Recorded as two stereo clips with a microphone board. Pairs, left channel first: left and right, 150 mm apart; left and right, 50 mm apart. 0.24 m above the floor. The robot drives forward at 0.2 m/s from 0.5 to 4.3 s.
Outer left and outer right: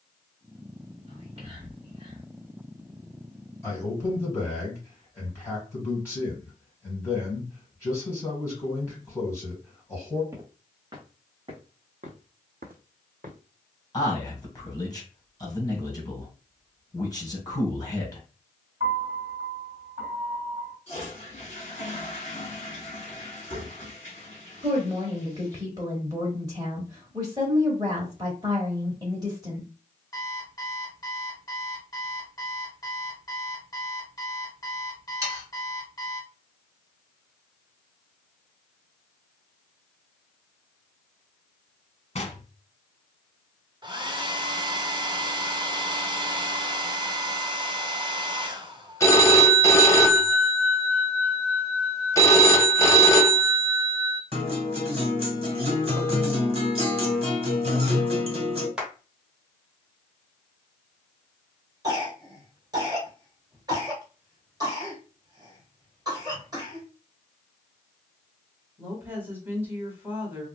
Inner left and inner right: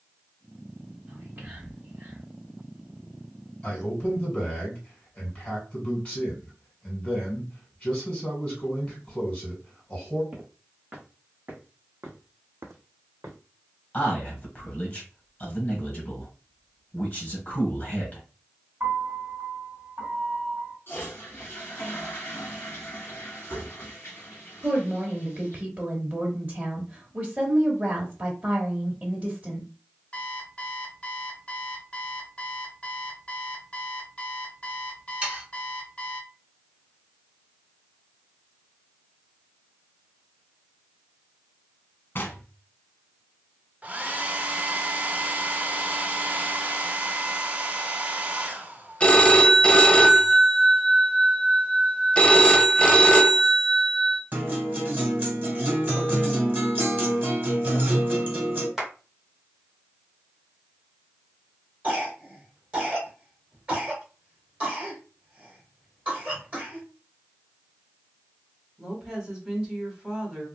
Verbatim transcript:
I opened the bag and packed the boots in, and then, just as I was going to close it, a horrible... I have the privilege of the negligible, which is a cool head. Good morning, the good people in Bordentown were suddenly aroused by firing in the distance. Lopez has been to your father.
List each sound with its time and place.
1.1 s whispering: 35° right (ahead or behind), 1.9 m
3.6 s a man speaking: 20° left (ahead or behind), 2.5 m
10.3 s footsteps: 20° right (ahead or behind), 1.5 m; by 13.4 s 65° right (ahead or behind), 0.9 m
13.9 s a man speaking: 25° left (ahead or behind), 1.6 m
18.8 s a piano: 45° right (ahead or behind), 2.5 m
20.9 s a toilet flushing: 45° left (ahead or behind), 1.7 m
24.6 s a woman speaking: 25° right (ahead or behind), 1.0 m
30.1 s an alarm clock: 25° left (ahead or behind), 1.0 m
35.2 s sawing: 25° right (ahead or behind), 1.8 m
42.1 s knocking: 45° left (ahead or behind), 0.8 m
43.8 s a hair dryer: 30° right (ahead or behind), 0.5 m
49.0 s a phone ringing: 20° left (ahead or behind), 0.6 m
54.3 s a guitar: 40° right (ahead or behind), 1.4 m
58.8 s a clap: 5° right (ahead or behind), 1.4 m
61.8 s a cough: 25° right (ahead or behind), 1.7 m
68.8 s a woman speaking: 10° right (ahead or behind), 1.2 m